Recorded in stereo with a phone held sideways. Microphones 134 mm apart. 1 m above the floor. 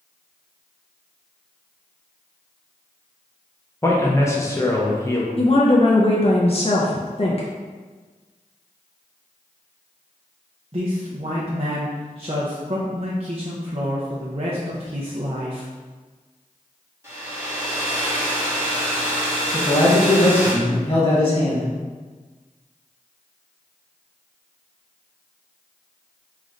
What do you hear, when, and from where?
3.8 s a man speaking: 20° left (ahead or behind), 0.7 m
5.4 s a woman speaking: 45° left (ahead or behind), 0.6 m
10.7 s a man speaking: 45° right (ahead or behind), 0.6 m
17.0 s a hair dryer: 20° right (ahead or behind), 2 m
19.5 s a man speaking: 45° left (ahead or behind), 1.4 m